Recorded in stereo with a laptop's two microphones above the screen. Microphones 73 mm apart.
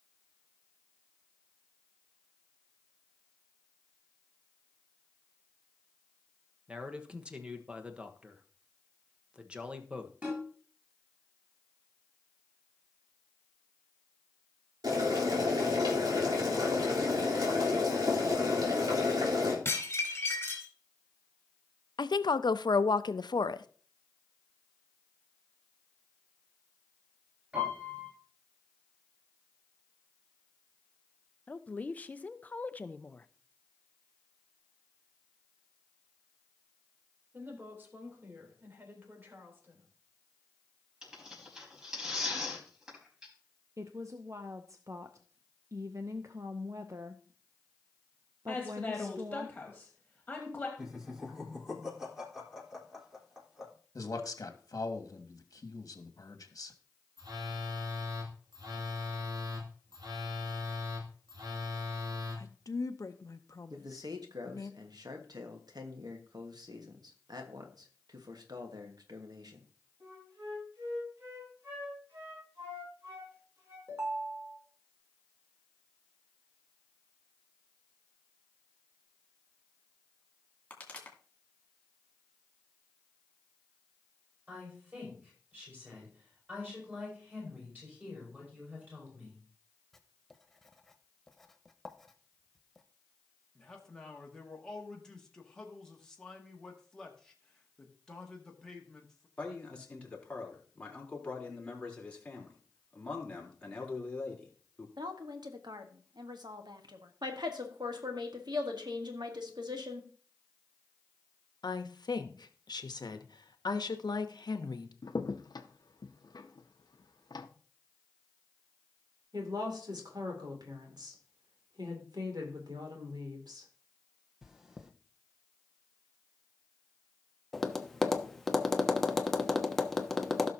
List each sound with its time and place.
6.7 s a man speaking: 15° right (ahead or behind), 1.2 m
10.2 s a snare drum: 25° right (ahead or behind), 7.5 m
14.8 s boiling: 70° right (ahead or behind), 3.5 m
19.6 s dishes clattering: 35° left (ahead or behind), 4.5 m
22.0 s a woman speaking: 85° left, 0.5 m
27.5 s a piano: 20° right (ahead or behind), 8.5 m
31.5 s a woman speaking: 25° left (ahead or behind), 0.7 m
37.3 s a woman speaking: 30° right (ahead or behind), 3.5 m
41.0 s tearing paper: 10° right (ahead or behind), 4.5 m
43.8 s a woman speaking: 45° right (ahead or behind), 0.5 m
48.5 s a woman speaking: 20° left (ahead or behind), 1.4 m
50.8 s laughter: 5° right (ahead or behind), 3.5 m
54.0 s a man speaking: 55° left (ahead or behind), 1.7 m
57.2 s a phone buzzing: 75° right (ahead or behind), 2.5 m
62.4 s a woman speaking: 55° left (ahead or behind), 0.7 m
63.7 s a man speaking: 65° right (ahead or behind), 1.4 m
70.0 s a flute: 40° right (ahead or behind), 4.5 m
73.9 s a ringtone: 40° right (ahead or behind), 2.5 m
80.7 s a pop: 20° left (ahead or behind), 2.5 m
84.5 s a woman speaking: 25° right (ahead or behind), 5 m
89.9 s writing: centre (ahead or behind), 0.9 m
93.5 s a man speaking: 10° left (ahead or behind), 1.8 m
99.4 s a man speaking: 20° left (ahead or behind), 3.5 m
105.0 s a woman speaking: 75° right (ahead or behind), 1.3 m
107.2 s a woman speaking: 80° right, 1.7 m
111.6 s a woman speaking: 75° left (ahead or behind), 1.0 m
115.0 s a crack: 70° left (ahead or behind), 0.7 m
119.3 s a woman speaking: 70° right (ahead or behind), 2.5 m
124.4 s chewing: 5° right (ahead or behind), 0.9 m
127.5 s tapping: 5° left (ahead or behind), 1.0 m